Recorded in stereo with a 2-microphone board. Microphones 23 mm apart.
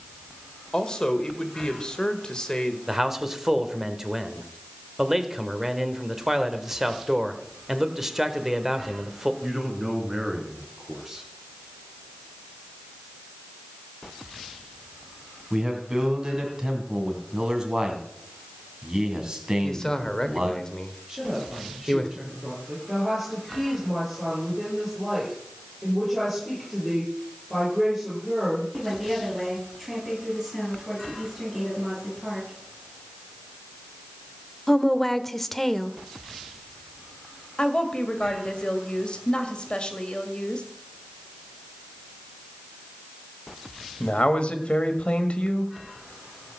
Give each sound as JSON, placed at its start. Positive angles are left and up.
{"t": 0.7, "sound": "a man speaking", "side_deg": 35, "distance_m": 1.6}
{"t": 2.9, "sound": "a man speaking", "side_deg": -15, "distance_m": 1.5}
{"t": 9.4, "sound": "a man speaking", "side_deg": -15, "distance_m": 3.5}
{"t": 15.5, "sound": "a man speaking", "side_deg": -30, "distance_m": 3.5}
{"t": 19.6, "sound": "a man speaking", "side_deg": 25, "distance_m": 1.2}
{"t": 21.1, "sound": "a woman speaking", "side_deg": -25, "distance_m": 6.5}
{"t": 22.9, "sound": "a woman speaking", "side_deg": -5, "distance_m": 9.0}
{"t": 28.7, "sound": "a woman speaking", "side_deg": 0, "distance_m": 8.5}
{"t": 34.7, "sound": "a woman speaking", "side_deg": 10, "distance_m": 0.9}
{"t": 37.6, "sound": "a woman speaking", "side_deg": 45, "distance_m": 1.9}
{"t": 44.0, "sound": "a man speaking", "side_deg": 60, "distance_m": 1.5}